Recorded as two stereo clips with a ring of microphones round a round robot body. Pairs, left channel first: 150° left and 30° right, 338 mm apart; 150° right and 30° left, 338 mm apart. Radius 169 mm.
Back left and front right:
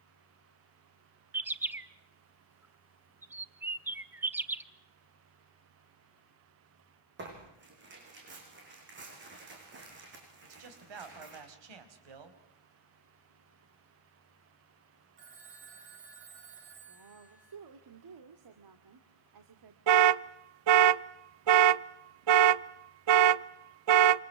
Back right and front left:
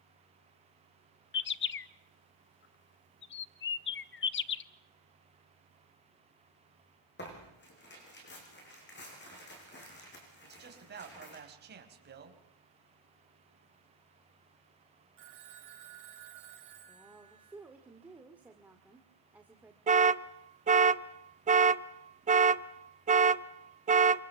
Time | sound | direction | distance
1.3 | a bird | 110° right | 0.7 m
7.2 | tearing paper | 90° right | 8 m
10.4 | a man speaking | 30° right | 4.5 m
15.2 | a phone ringing | 10° right | 4.5 m
16.9 | a woman speaking | 55° right | 2 m
19.9 | an alarm | 40° right | 0.7 m